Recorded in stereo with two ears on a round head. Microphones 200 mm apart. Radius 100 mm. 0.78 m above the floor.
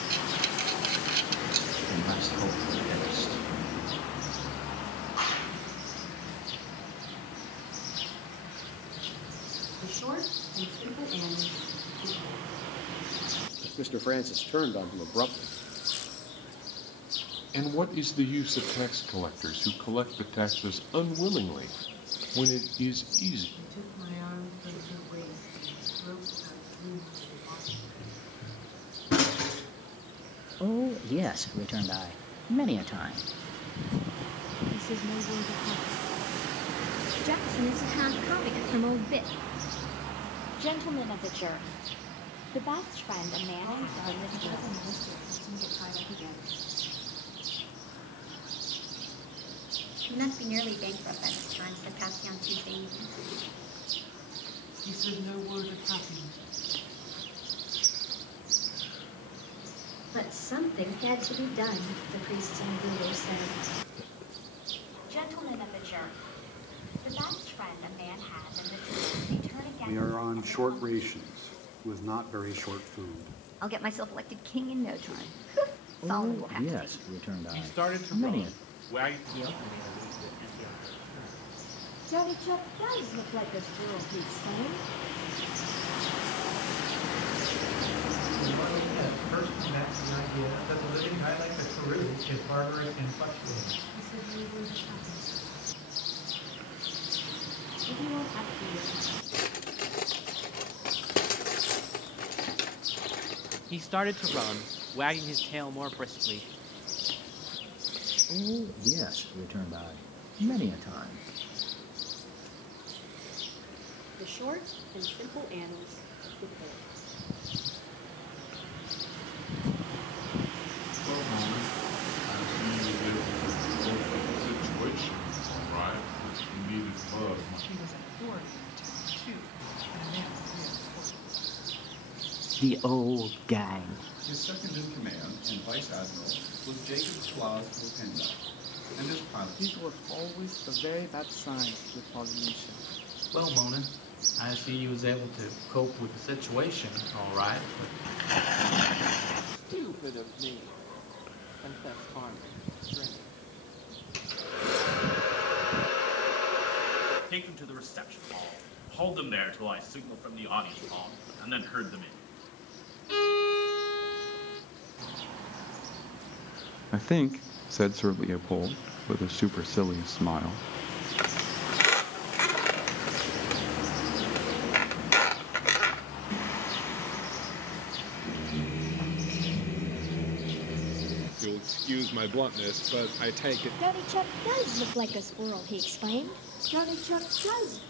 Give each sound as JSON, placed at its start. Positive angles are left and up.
{"t": 0.1, "sound": "breathing", "side_deg": -45, "distance_m": 1.2}
{"t": 1.9, "sound": "a man speaking", "side_deg": 60, "distance_m": 5.0}
{"t": 5.2, "sound": "a clap", "side_deg": 25, "distance_m": 9.0}
{"t": 9.8, "sound": "a woman speaking", "side_deg": 70, "distance_m": 6.5}
{"t": 13.8, "sound": "a man speaking", "side_deg": 25, "distance_m": 0.9}
{"t": 17.5, "sound": "a man speaking", "side_deg": 25, "distance_m": 1.3}
{"t": 23.6, "sound": "a woman speaking", "side_deg": 60, "distance_m": 8.0}
{"t": 27.7, "sound": "a pop", "side_deg": 55, "distance_m": 3.0}
{"t": 30.6, "sound": "a man speaking", "side_deg": 0, "distance_m": 0.7}
{"t": 34.7, "sound": "a woman speaking", "side_deg": 15, "distance_m": 0.9}
{"t": 37.2, "sound": "a woman speaking", "side_deg": -40, "distance_m": 0.9}
{"t": 40.6, "sound": "a woman speaking", "side_deg": 25, "distance_m": 1.9}
{"t": 43.6, "sound": "a woman speaking", "side_deg": 80, "distance_m": 4.5}
{"t": 50.1, "sound": "a woman speaking", "side_deg": -40, "distance_m": 2.0}
{"t": 54.9, "sound": "a woman speaking", "side_deg": 75, "distance_m": 4.5}
{"t": 60.1, "sound": "a woman speaking", "side_deg": 60, "distance_m": 4.0}
{"t": 65.1, "sound": "a woman speaking", "side_deg": 80, "distance_m": 5.0}
{"t": 69.8, "sound": "a man speaking", "side_deg": -15, "distance_m": 1.6}
{"t": 73.6, "sound": "a woman speaking", "side_deg": -5, "distance_m": 1.6}
{"t": 76.0, "sound": "a man speaking", "side_deg": -10, "distance_m": 0.6}
{"t": 77.5, "sound": "a man speaking", "side_deg": 55, "distance_m": 3.5}
{"t": 79.3, "sound": "a man speaking", "side_deg": 25, "distance_m": 9.5}
{"t": 82.1, "sound": "a woman speaking", "side_deg": 55, "distance_m": 1.9}
{"t": 88.3, "sound": "a man speaking", "side_deg": 75, "distance_m": 4.0}
{"t": 93.9, "sound": "a woman speaking", "side_deg": 50, "distance_m": 7.0}
{"t": 97.9, "sound": "a woman speaking", "side_deg": 0, "distance_m": 2.0}
{"t": 99.3, "sound": "a drawer", "side_deg": 40, "distance_m": 0.8}
{"t": 103.7, "sound": "a man speaking", "side_deg": 0, "distance_m": 0.5}
{"t": 108.3, "sound": "a man speaking", "side_deg": -15, "distance_m": 0.8}
{"t": 114.2, "sound": "a woman speaking", "side_deg": -35, "distance_m": 1.7}
{"t": 121.0, "sound": "a man speaking", "side_deg": 35, "distance_m": 5.0}
{"t": 127.7, "sound": "a woman speaking", "side_deg": 45, "distance_m": 4.0}
{"t": 132.6, "sound": "a man speaking", "side_deg": 5, "distance_m": 0.8}
{"t": 134.3, "sound": "a man speaking", "side_deg": 45, "distance_m": 6.5}
{"t": 139.6, "sound": "a man speaking", "side_deg": 25, "distance_m": 1.2}
{"t": 143.3, "sound": "a man speaking", "side_deg": 75, "distance_m": 4.0}
{"t": 148.1, "sound": "tearing paper", "side_deg": 35, "distance_m": 0.7}
{"t": 149.5, "sound": "a woman speaking", "side_deg": 25, "distance_m": 1.3}
{"t": 154.1, "sound": "a hair dryer", "side_deg": 70, "distance_m": 3.5}
{"t": 157.3, "sound": "a man speaking", "side_deg": 65, "distance_m": 3.5}
{"t": 163.1, "sound": "a violin", "side_deg": 65, "distance_m": 1.7}
{"t": 166.9, "sound": "a man speaking", "side_deg": 0, "distance_m": 0.6}
{"t": 171.2, "sound": "a squeak", "side_deg": 10, "distance_m": 1.6}
{"t": 176.3, "sound": "singing", "side_deg": 10, "distance_m": 0.6}
{"t": 181.4, "sound": "a man speaking", "side_deg": -40, "distance_m": 0.6}
{"t": 183.8, "sound": "a woman speaking", "side_deg": -30, "distance_m": 0.9}
{"t": 186.7, "sound": "a woman speaking", "side_deg": -60, "distance_m": 2.0}